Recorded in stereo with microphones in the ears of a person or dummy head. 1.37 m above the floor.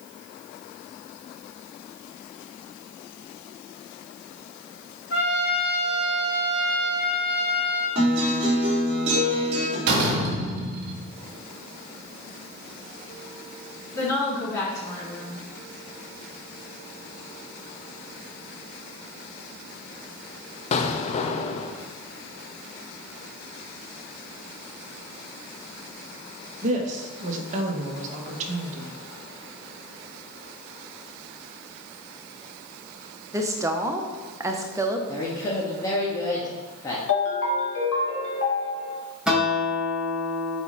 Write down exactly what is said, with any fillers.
Then I'll go back to my room. This was Eleanor's opportunity. This doll? asked Philip. Very good, very good. Right.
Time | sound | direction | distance
5.1 | a trumpet | 85° left | 4 m
8.0 | a guitar | 35° right (ahead or behind) | 3.5 m
9.9 | a door slam | 65° right (ahead or behind) | 1.8 m
13.9 | a woman speaking | 15° left (ahead or behind) | 3.5 m
20.7 | an explosion | 35° left (ahead or behind) | 0.7 m
26.6 | a woman speaking | 45° right (ahead or behind) | 1.5 m
33.3 | a woman speaking | 15° right (ahead or behind) | 1.0 m
35.1 | a woman speaking | 20° left (ahead or behind) | 1.8 m
37.1 | a ringtone | 75° left (ahead or behind) | 2 m
39.3 | a guitar | 5° right (ahead or behind) | 3 m